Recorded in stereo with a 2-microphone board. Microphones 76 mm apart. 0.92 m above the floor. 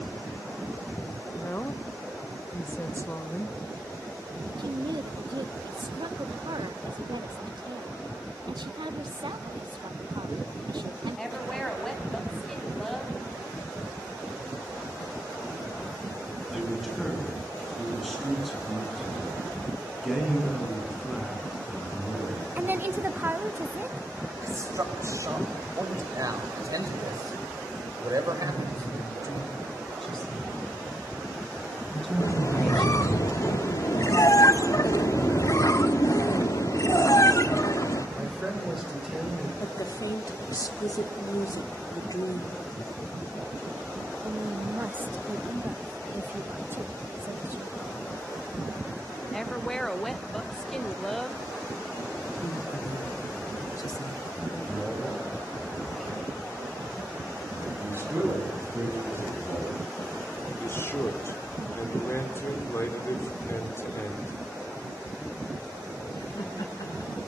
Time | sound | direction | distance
1.4 | a woman speaking | 30° left (ahead or behind) | 0.8 m
4.6 | a woman speaking | 75° right (ahead or behind) | 1.5 m
11.2 | a woman speaking | 5° left (ahead or behind) | 6 m
16.5 | a man speaking | centre (ahead or behind) | 10 m
22.6 | a woman speaking | 25° right (ahead or behind) | 1.1 m
24.4 | a man speaking | 40° right (ahead or behind) | 5 m
26.1 | a man speaking | 55° right (ahead or behind) | 4 m
28.4 | a woman speaking | 5° left (ahead or behind) | 8.5 m
32.2 | a squeak | 45° left (ahead or behind) | 1.0 m
38.2 | a man speaking | 10° right (ahead or behind) | 4.5 m
39.6 | a woman speaking | 55° left (ahead or behind) | 2 m
44.2 | a woman speaking | 25° right (ahead or behind) | 1.0 m
49.3 | a woman speaking | 10° left (ahead or behind) | 0.7 m
52.4 | a woman speaking | 60° left (ahead or behind) | 2.5 m
54.4 | a man speaking | 5° left (ahead or behind) | 5 m
57.5 | a man speaking | 30° right (ahead or behind) | 8 m
60.6 | a man speaking | 35° left (ahead or behind) | 3.5 m
66.1 | laughter | 60° left (ahead or behind) | 9 m